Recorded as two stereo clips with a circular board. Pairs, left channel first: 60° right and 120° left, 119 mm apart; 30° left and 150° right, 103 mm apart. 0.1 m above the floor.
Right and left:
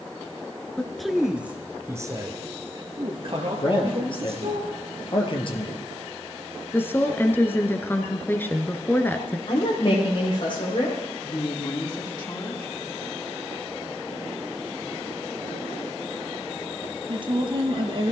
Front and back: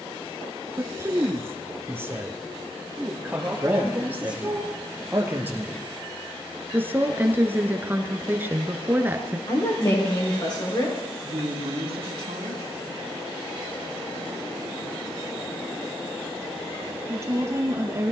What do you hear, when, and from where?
0.8 s a man speaking: 135° right, 1.5 m; by 4.6 s 130° left, 3 m
3.6 s a man speaking: 85° right, 2.5 m
6.7 s a woman speaking: 105° right, 1.3 m
9.5 s a woman speaking: 15° right, 7.5 m
11.2 s a woman speaking: 110° right, 4.5 m
17.1 s a woman speaking: 155° left, 2.5 m